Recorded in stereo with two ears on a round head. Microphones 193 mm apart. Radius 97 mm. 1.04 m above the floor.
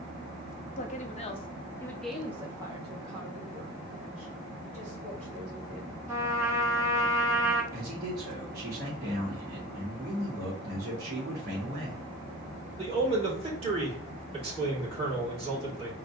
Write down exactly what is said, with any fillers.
like anyone else, even aliens set fire to a car before. It just scorched those with it. As he did so, she sank down in it and really looked as if she would faint away. The omen of victory! Exclaimed the colonel exultantly.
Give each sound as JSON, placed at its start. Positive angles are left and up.
{"t": 0.8, "sound": "a woman speaking", "side_deg": 35, "distance_m": 0.7}
{"t": 6.1, "sound": "a trumpet", "side_deg": -15, "distance_m": 1.0}
{"t": 7.7, "sound": "a man speaking", "side_deg": -50, "distance_m": 1.5}
{"t": 12.8, "sound": "a man speaking", "side_deg": -30, "distance_m": 2.0}